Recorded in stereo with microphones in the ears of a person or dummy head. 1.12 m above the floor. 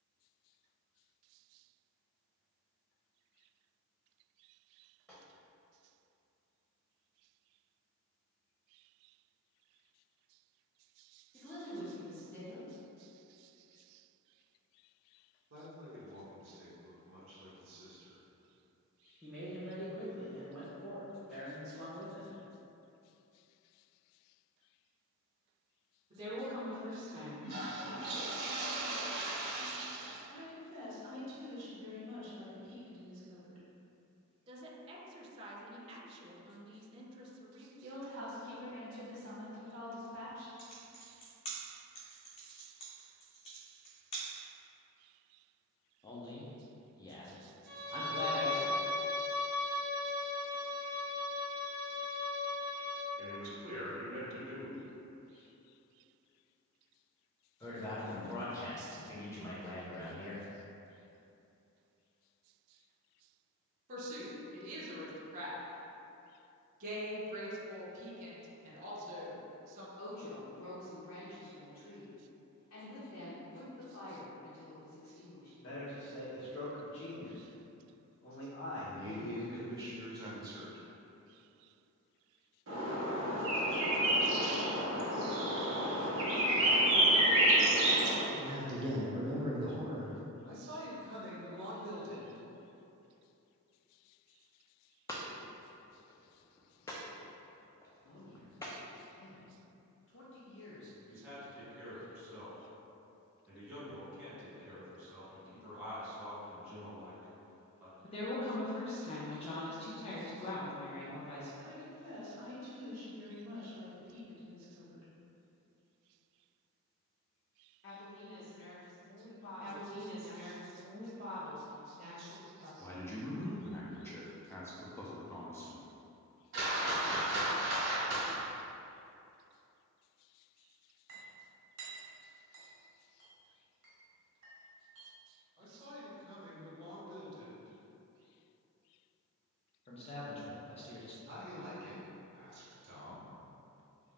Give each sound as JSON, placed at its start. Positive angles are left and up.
{"t": 5.1, "sound": "a gunshot", "side_deg": 5, "distance_m": 1.0}
{"t": 11.3, "sound": "a woman speaking", "side_deg": 10, "distance_m": 1.0}
{"t": 15.5, "sound": "a man speaking", "side_deg": -70, "distance_m": 1.1}
{"t": 19.2, "sound": "a man speaking", "side_deg": 0, "distance_m": 0.8}
{"t": 26.1, "sound": "a woman speaking", "side_deg": -35, "distance_m": 0.9}
{"t": 27.4, "sound": "a toilet flushing", "side_deg": -55, "distance_m": 1.3}
{"t": 30.3, "sound": "a woman speaking", "side_deg": -35, "distance_m": 1.9}
{"t": 34.5, "sound": "a woman speaking", "side_deg": -25, "distance_m": 0.7}
{"t": 37.8, "sound": "a woman speaking", "side_deg": -80, "distance_m": 1.9}
{"t": 40.6, "sound": "typing on a keyboard", "side_deg": 25, "distance_m": 0.8}
{"t": 46.0, "sound": "a man speaking", "side_deg": 20, "distance_m": 0.7}
{"t": 47.7, "sound": "a violin", "side_deg": 50, "distance_m": 1.6}
{"t": 53.1, "sound": "a man speaking", "side_deg": -40, "distance_m": 1.7}
{"t": 57.6, "sound": "a man speaking", "side_deg": 20, "distance_m": 1.3}
{"t": 63.9, "sound": "a woman speaking", "side_deg": -40, "distance_m": 0.9}
{"t": 70.0, "sound": "a woman speaking", "side_deg": 70, "distance_m": 1.2}
{"t": 75.6, "sound": "a man speaking", "side_deg": 60, "distance_m": 1.3}
{"t": 78.8, "sound": "a man speaking", "side_deg": -25, "distance_m": 0.7}
{"t": 82.7, "sound": "a bird", "side_deg": -65, "distance_m": 1.8}
{"t": 88.3, "sound": "a man speaking", "side_deg": -25, "distance_m": 0.5}
{"t": 90.5, "sound": "a man speaking", "side_deg": -65, "distance_m": 1.1}
{"t": 95.1, "sound": "hammering", "side_deg": 15, "distance_m": 0.5}
{"t": 98.0, "sound": "a man speaking", "side_deg": 60, "distance_m": 1.0}
{"t": 101.1, "sound": "a man speaking", "side_deg": -5, "distance_m": 1.0}
{"t": 108.0, "sound": "a woman speaking", "side_deg": 30, "distance_m": 0.7}
{"t": 111.6, "sound": "a woman speaking", "side_deg": -70, "distance_m": 1.6}
{"t": 117.8, "sound": "a woman speaking", "side_deg": 60, "distance_m": 1.3}
{"t": 119.6, "sound": "a woman speaking", "side_deg": -50, "distance_m": 1.1}
{"t": 122.8, "sound": "a man speaking", "side_deg": 10, "distance_m": 0.6}
{"t": 126.5, "sound": "a whoosh", "side_deg": -65, "distance_m": 1.7}
{"t": 131.1, "sound": "a clink", "side_deg": -80, "distance_m": 1.7}
{"t": 135.6, "sound": "a man speaking", "side_deg": -25, "distance_m": 1.7}
{"t": 139.9, "sound": "a man speaking", "side_deg": 35, "distance_m": 0.8}
{"t": 141.3, "sound": "a man speaking", "side_deg": -50, "distance_m": 0.9}